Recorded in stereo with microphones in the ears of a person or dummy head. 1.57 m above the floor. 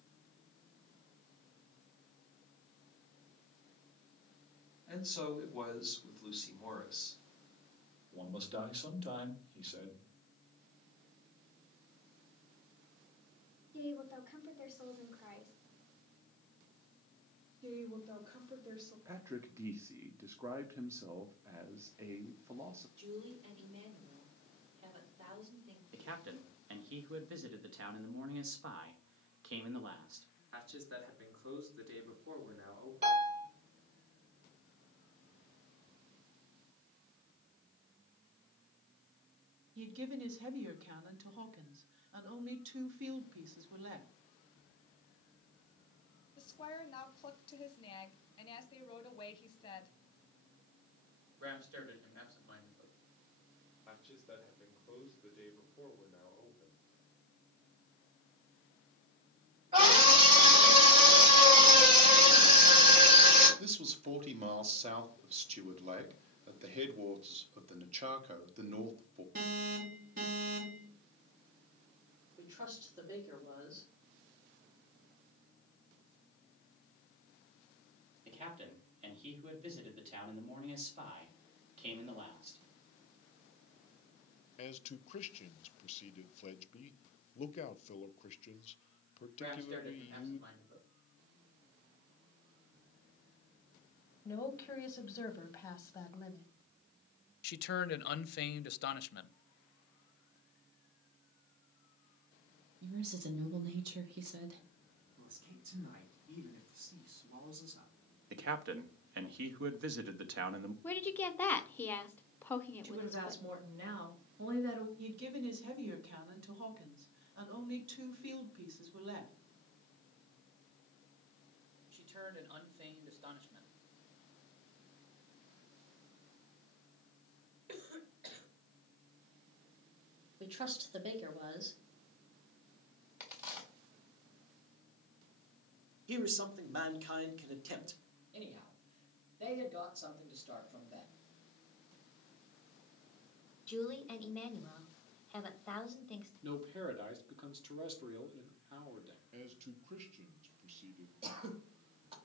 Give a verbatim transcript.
And so it was with Lucy Morris. "One must die sometime," he said. Yea, wilt thou comfort their souls in Christ? Yea, wilt thou comfort their souls? Patrick Deasy described himself as a philosopher. Julie and Emmanuel have a thousand things. The captain and he who had visited the town in the morning as spy came in the last. Hatches that had been closed the day before were now open. He had given his heavier cannon to Hawkins, and only two field pieces were left. The squire now clucked to his nag, and as they rode away he said, Graham stared at him absent-mindedly. Hatches that had been closed the day before were now open. This was forty miles south of Stewart Lake, at the headwaters of the Nechako, the North Fork. We trust the baker was. The captain and he who had visited the town in the morning as spy came in the last. As to Christians, proceeded Fledgeby, look out, fellow Christians, particularly you. No curious observer passed that limit. She turned in unfeigned astonishment. Yours is a noble nature, he said. We'll escape tonight, even if the sea swallows us up. The captain and he who had visited the town in the... Where did you get that? He asked, poking it with his foot. You would have asked Morton now, only that he had given his heavier cannon to Hawkins, and only two field pieces were left. She turned in unfeigned astonishment. We trust the baker was. Here is something mankind can attempt. Anyhow, they had got something to start from then. Julie and Emmanuel have a thousand things. No paradise becomes terrestrial in our day. As to Christians, proceeded.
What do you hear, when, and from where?
4.9 s a man speaking: centre (ahead or behind), 3 m
8.1 s a man speaking: 35° right (ahead or behind), 2.5 m
13.7 s a woman speaking: 15° right (ahead or behind), 1.6 m
17.6 s a woman speaking: 30° right (ahead or behind), 3.5 m
19.1 s a man speaking: 20° right (ahead or behind), 0.6 m
23.0 s a woman speaking: 45° right (ahead or behind), 4 m
25.9 s a man speaking: 80° right, 0.8 m
30.5 s a man speaking: 75° right (ahead or behind), 2.5 m
33.0 s a piano: 45° right (ahead or behind), 4.5 m
39.8 s a woman speaking: 70° right (ahead or behind), 1.1 m
46.4 s a woman speaking: 25° left (ahead or behind), 1.0 m
51.4 s a man speaking: 85° right, 3 m
53.9 s a man speaking: 5° right (ahead or behind), 1.6 m
59.7 s a scream: 40° right (ahead or behind), 4.5 m
63.6 s a man speaking: 40° right (ahead or behind), 1.2 m
69.3 s an alarm: 60° right (ahead or behind), 2.5 m
72.4 s a woman speaking: 20° right (ahead or behind), 3 m
78.2 s a man speaking: 45° right (ahead or behind), 3 m
84.6 s a man speaking: 35° left (ahead or behind), 0.6 m
89.4 s a man speaking: 65° right (ahead or behind), 3.5 m
94.2 s a woman speaking: 15° left (ahead or behind), 1.2 m
97.4 s a man speaking: 55° left (ahead or behind), 0.5 m
102.8 s a woman speaking: 65° right (ahead or behind), 0.8 m
105.2 s a man speaking: 60° right (ahead or behind), 1.7 m
108.3 s a man speaking: 65° right (ahead or behind), 0.7 m
110.8 s a woman speaking: 10° left (ahead or behind), 0.7 m
112.8 s a woman speaking: 70° right (ahead or behind), 2 m
115.0 s a woman speaking: 75° right (ahead or behind), 1.9 m
121.9 s a man speaking: 30° right (ahead or behind), 0.9 m
127.7 s a cough: 60° right (ahead or behind), 1.2 m
130.4 s a woman speaking: 40° right (ahead or behind), 1.3 m
133.2 s a crack: 15° right (ahead or behind), 2.0 m
136.1 s a man speaking: 65° right (ahead or behind), 1.2 m
138.3 s a man speaking: 50° right (ahead or behind), 4.5 m
143.7 s a woman speaking: 5° left (ahead or behind), 1.3 m
146.4 s a man speaking: 30° right (ahead or behind), 1.2 m
149.3 s a man speaking: 45° right (ahead or behind), 0.8 m
151.2 s throat clearing: 40° right (ahead or behind), 1.1 m